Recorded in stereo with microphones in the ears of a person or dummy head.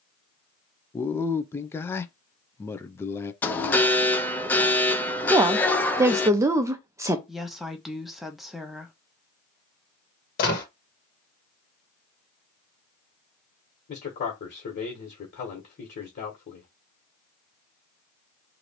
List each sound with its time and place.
0.9 s a man speaking: 15° left (ahead or behind), 0.5 m
3.4 s an alarm: 15° left (ahead or behind), 0.6 m
5.3 s a woman speaking: 20° right (ahead or behind), 0.5 m
7.3 s a woman speaking: 5° right (ahead or behind), 0.5 m
10.4 s a gunshot: 55° left (ahead or behind), 1.4 m
13.9 s a man speaking: 50° left (ahead or behind), 1.4 m